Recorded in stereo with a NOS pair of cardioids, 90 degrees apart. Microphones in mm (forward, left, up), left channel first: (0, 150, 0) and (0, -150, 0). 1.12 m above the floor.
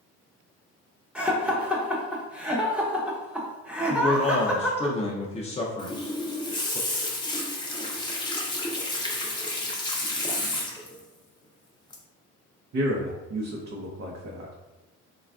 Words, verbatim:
Good arm struggling with his sufferings. Vera used it to look like that.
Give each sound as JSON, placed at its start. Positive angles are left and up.
{"t": 1.1, "sound": "laughter", "azimuth_deg": -5, "distance_m": 0.7}
{"t": 3.9, "sound": "a man speaking", "azimuth_deg": 20, "distance_m": 0.5}
{"t": 5.8, "sound": "a running tap", "azimuth_deg": 15, "distance_m": 0.6}
{"t": 12.7, "sound": "a man speaking", "azimuth_deg": -50, "distance_m": 0.7}